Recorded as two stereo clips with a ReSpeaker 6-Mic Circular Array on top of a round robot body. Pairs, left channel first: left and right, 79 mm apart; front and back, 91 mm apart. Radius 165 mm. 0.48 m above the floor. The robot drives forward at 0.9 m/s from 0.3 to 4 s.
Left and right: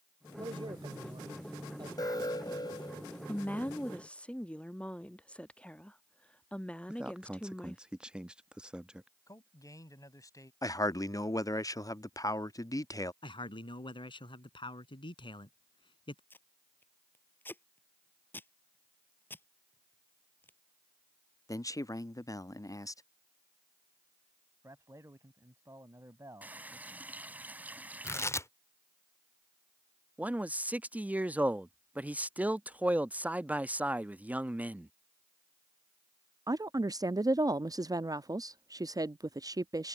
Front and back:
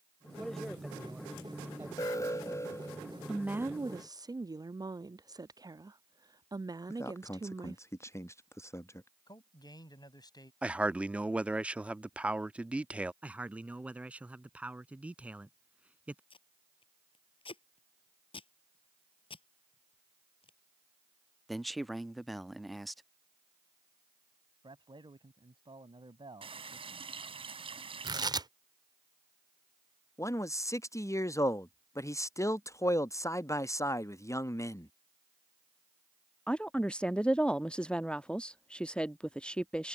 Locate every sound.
0.4 s a man speaking: 80° right; by 1.9 s 110° right
2.0 s an alarm: 50° left; by 3.1 s 60° left
3.3 s a woman speaking: 105° left; by 7.8 s 160° left
6.9 s a man speaking: 20° right
9.3 s a man speaking: 45° left
10.6 s a man speaking: 105° left
13.2 s a man speaking: 105° left
16.3 s tape being pulled: 25° left
21.5 s a man speaking: 90° left
24.6 s a man speaking: 145° right
26.4 s a running tap: 165° right
28.0 s tearing paper: 140° left
30.2 s a man speaking: 30° right
36.5 s a woman speaking: 75° right